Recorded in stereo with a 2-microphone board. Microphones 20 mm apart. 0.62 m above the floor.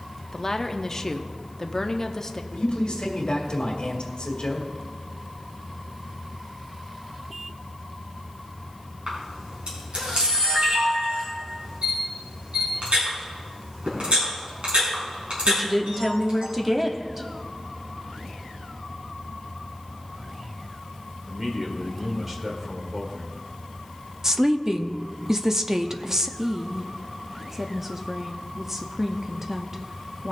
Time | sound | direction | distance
0.3 | a woman speaking | 25° left (ahead or behind) | 0.7 m
2.5 | a man speaking | 55° left (ahead or behind) | 2 m
9.1 | a camera shutter | 75° right (ahead or behind) | 5 m
15.5 | a woman speaking | 10° right (ahead or behind) | 1.0 m
21.3 | a man speaking | 15° right (ahead or behind) | 2 m
24.2 | a woman speaking | 25° right (ahead or behind) | 0.6 m
26.4 | a woman speaking | 20° right (ahead or behind) | 0.6 m